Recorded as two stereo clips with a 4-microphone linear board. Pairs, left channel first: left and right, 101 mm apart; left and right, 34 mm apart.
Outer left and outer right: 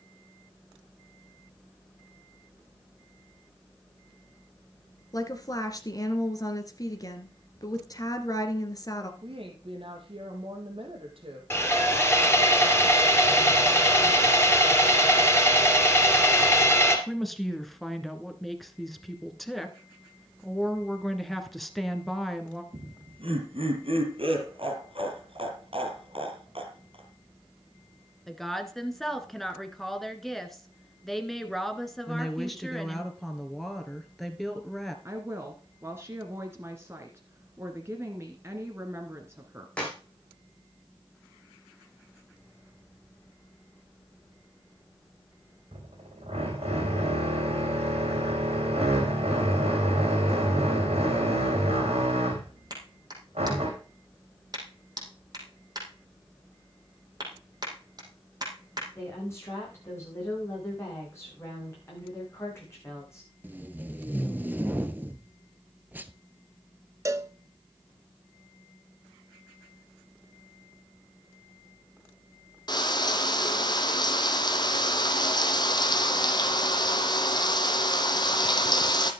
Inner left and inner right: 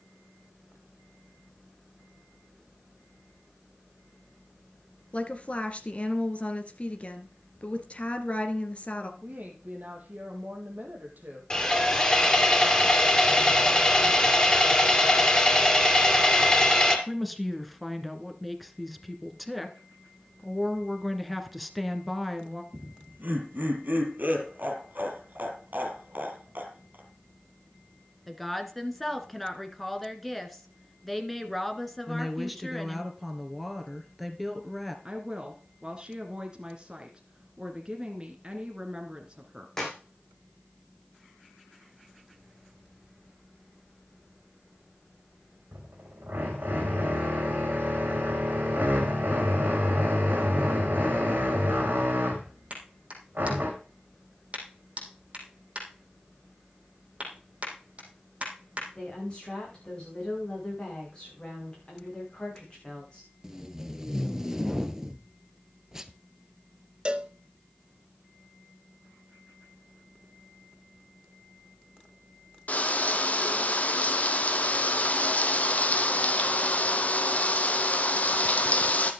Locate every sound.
5.1 s a woman speaking: 35° left (ahead or behind), 1.7 m
9.2 s a woman speaking: 60° right (ahead or behind), 3.5 m
11.5 s sawing: 25° left (ahead or behind), 2.5 m
17.1 s a woman speaking: centre (ahead or behind), 1.4 m
22.7 s laughter: 65° right (ahead or behind), 3.5 m
28.3 s a woman speaking: centre (ahead or behind), 1.4 m
32.1 s a woman speaking: centre (ahead or behind), 1.9 m
35.0 s a woman speaking: 25° right (ahead or behind), 1.5 m
39.8 s a clap: 10° left (ahead or behind), 5.5 m
45.7 s a drill: 80° right, 3 m
52.7 s a clap: 40° right (ahead or behind), 4.5 m
59.0 s a woman speaking: 25° left (ahead or behind), 7.5 m
63.4 s tape being pulled: 20° right (ahead or behind), 0.8 m
67.0 s a cowbell: 30° right (ahead or behind), 0.6 m
72.7 s frying: 45° left (ahead or behind), 1.2 m